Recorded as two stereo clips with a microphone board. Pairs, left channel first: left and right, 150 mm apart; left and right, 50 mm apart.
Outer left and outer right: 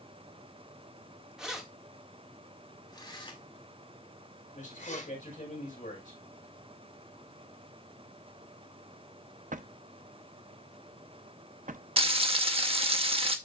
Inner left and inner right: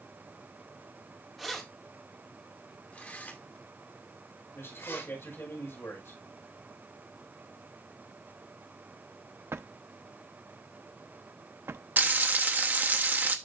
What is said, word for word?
Mister Torque entertaining these words.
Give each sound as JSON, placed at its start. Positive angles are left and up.
{"t": 1.4, "sound": "keys jangling", "side_deg": -5, "distance_m": 2.0}
{"t": 4.5, "sound": "a man speaking", "side_deg": 60, "distance_m": 5.5}
{"t": 9.5, "sound": "a drawer", "side_deg": -60, "distance_m": 0.5}
{"t": 12.0, "sound": "frying", "side_deg": -40, "distance_m": 0.8}